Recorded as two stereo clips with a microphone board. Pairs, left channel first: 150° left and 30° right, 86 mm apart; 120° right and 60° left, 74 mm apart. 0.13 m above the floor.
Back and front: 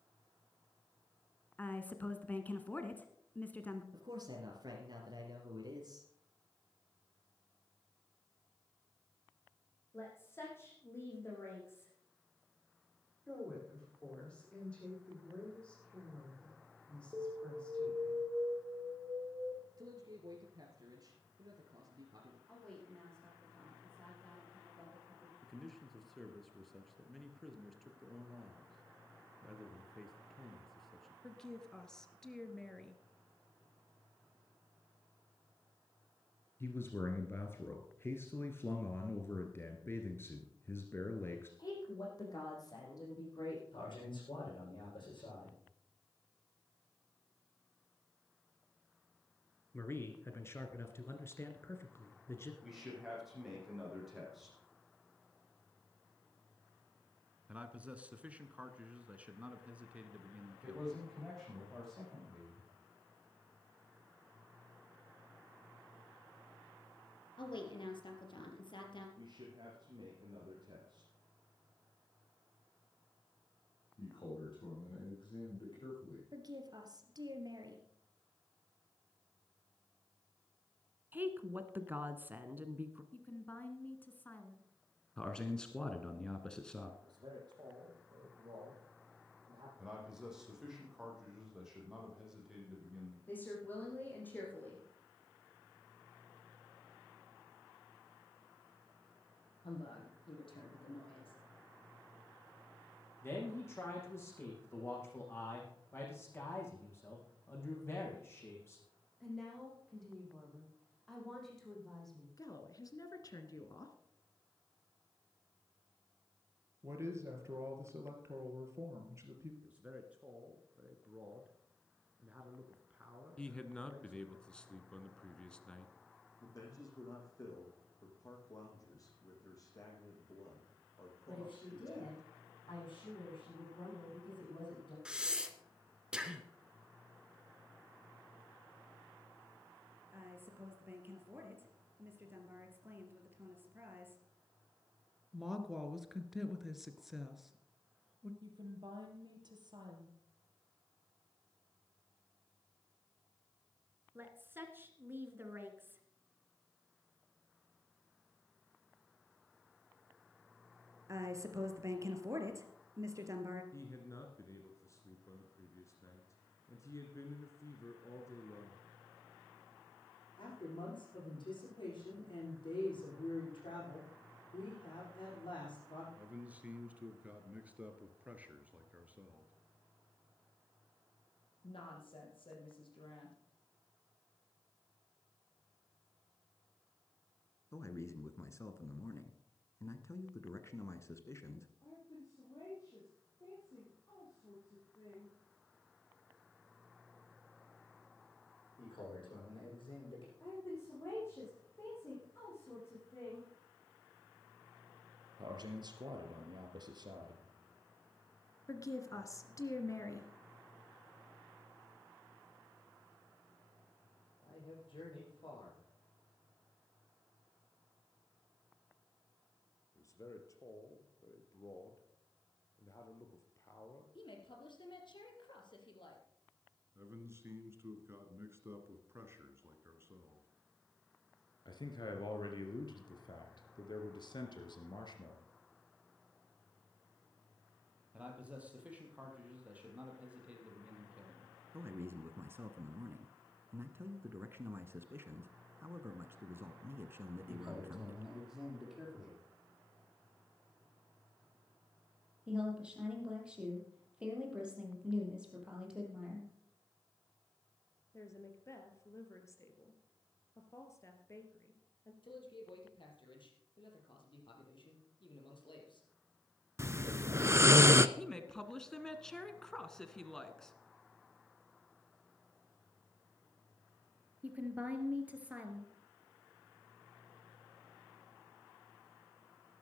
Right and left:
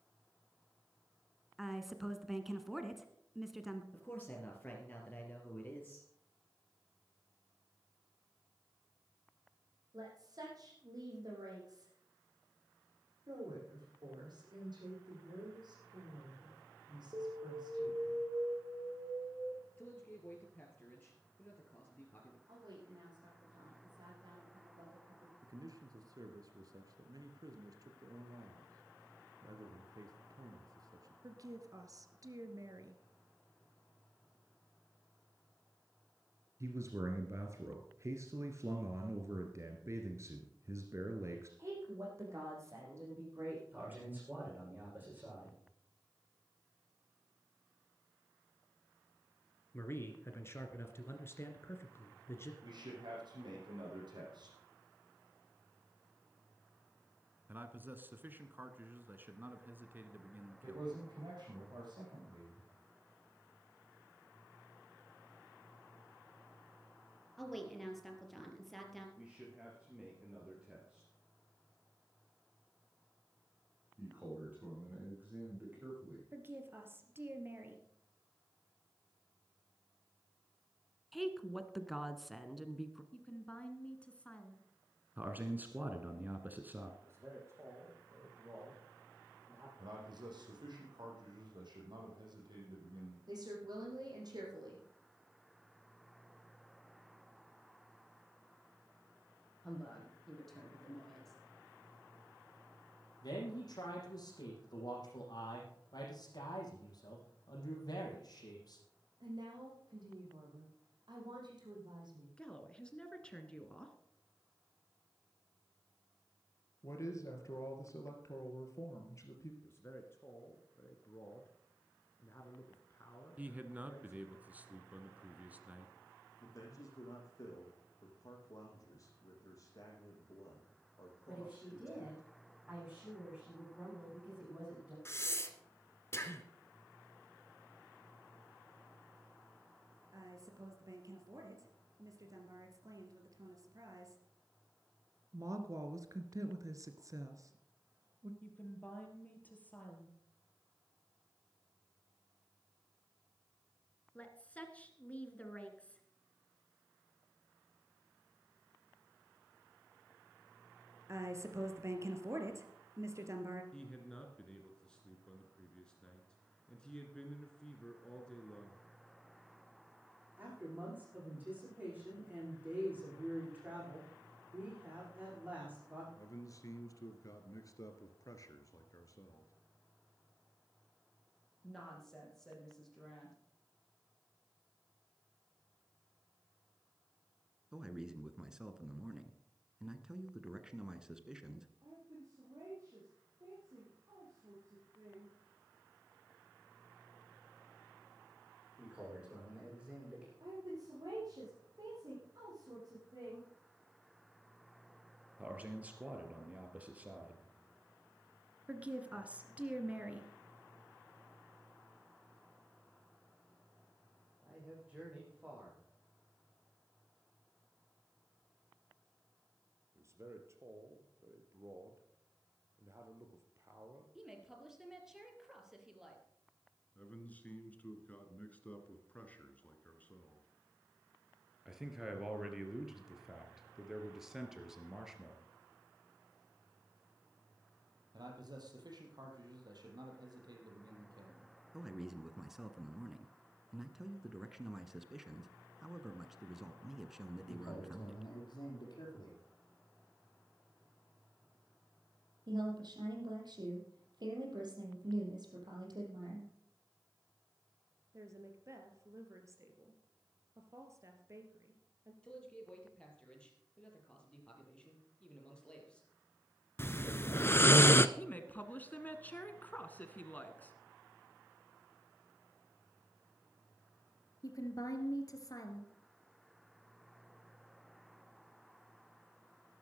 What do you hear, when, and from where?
1.6 s a woman speaking: 135° left, 1.1 m
3.9 s a man speaking: 55° right, 2.5 m
9.9 s a woman speaking: 90° left, 7 m
13.3 s a woman speaking: 75° left, 8.5 m
17.1 s an alarm: 40° left, 2 m
19.8 s a man speaking: 55° right, 2.5 m
22.5 s a woman speaking: 70° left, 7.5 m
25.4 s a man speaking: 60° left, 2.5 m
31.2 s a woman speaking: 70° left, 1.7 m
36.6 s a man speaking: 95° left, 1.7 m
41.6 s a woman speaking: 105° left, 7 m
43.7 s a man speaking: 125° left, 9.5 m
49.7 s a man speaking: 160° right, 2 m
52.6 s a man speaking: 60° left, 7 m
57.5 s a man speaking: 30° left, 1.2 m
60.6 s a man speaking: 65° left, 7.5 m
67.4 s a woman speaking: 150° left, 3 m
69.2 s a man speaking: 15° right, 3 m
74.0 s a man speaking: 125° left, 8 m
76.3 s a woman speaking: 5° left, 2.5 m
81.1 s a woman speaking: 30° right, 1.2 m
83.1 s a woman speaking: 170° right, 1.5 m
85.2 s a man speaking: 80° left, 1.3 m
87.0 s a man speaking: 5° left, 5.5 m
89.8 s a man speaking: 55° left, 5.5 m
93.3 s a woman speaking: 80° left, 6.5 m
99.6 s a woman speaking: 150° left, 6.5 m
103.2 s a man speaking: 150° right, 5.5 m
109.2 s a woman speaking: 65° left, 5.5 m
112.4 s a woman speaking: 165° left, 1.9 m
116.8 s a man speaking: 80° right, 3.5 m
119.6 s a man speaking: 95° right, 1.6 m
123.4 s a man speaking: 85° left, 1.2 m
126.4 s a man speaking: 165° right, 6 m
131.3 s a woman speaking: 135° left, 9 m
135.1 s breathing: 100° right, 1.4 m
140.1 s a woman speaking: 35° left, 3 m
145.3 s a woman speaking: 55° left, 1.7 m
148.4 s a woman speaking: 55° right, 3.5 m
154.2 s a woman speaking: 65° right, 1.9 m
161.1 s a woman speaking: 20° left, 2 m
163.7 s a man speaking: 165° left, 1.7 m
170.4 s a woman speaking: 125° left, 9.5 m
176.2 s a man speaking: 100° right, 1.8 m
181.6 s a woman speaking: 155° left, 6.5 m
187.7 s a man speaking: 130° left, 1.4 m
191.8 s a woman speaking: 100° left, 5 m
198.8 s a man speaking: 130° left, 9.5 m
200.4 s a woman speaking: 90° left, 6.5 m
205.4 s a man speaking: 10° right, 2.5 m
208.7 s a woman speaking: 120° left, 1.7 m
214.4 s a man speaking: 130° left, 7.5 m
219.9 s a man speaking: 105° left, 2.5 m
224.2 s a woman speaking: 140° left, 3 m
226.9 s a man speaking: 65° right, 1.9 m
231.7 s a man speaking: 140° left, 2.5 m
238.1 s a man speaking: 45° left, 4 m
241.7 s a man speaking: 20° right, 1.1 m
247.5 s a man speaking: 120° right, 4.5 m
252.5 s a woman speaking: 50° left, 4.5 m
258.1 s a woman speaking: 100° left, 2.5 m
262.2 s a man speaking: 165° left, 4.5 m
266.8 s snoring: 75° right, 0.6 m
268.2 s a woman speaking: 135° right, 1.3 m
274.4 s a woman speaking: 100° right, 2.5 m